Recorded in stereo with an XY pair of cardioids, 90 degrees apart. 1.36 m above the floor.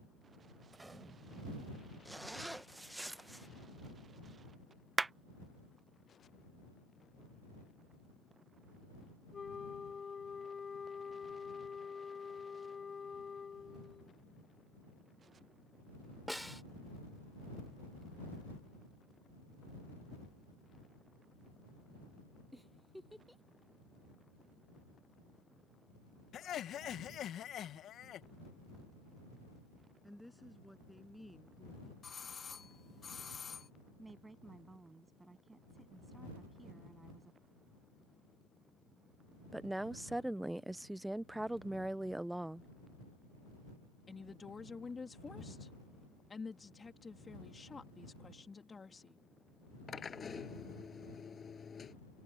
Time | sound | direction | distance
0.7 | a gunshot | 25° right | ?
2.0 | a zipper | 15° right | ?
5.0 | a clap | 25° right | ?
9.3 | a flute | 35° left | ?
16.3 | a snare drum | 5° right | ?
22.5 | a giggle | 5° right | ?
26.3 | laughter | 70° left | ?
30.0 | a woman speaking | straight ahead | ?
32.0 | a doorbell | 45° left | ?
34.0 | a woman speaking | 25° right | ?
39.5 | a woman speaking | 15° right | ?
44.1 | a woman speaking | 30° left | ?
49.9 | a drill | 40° left | ?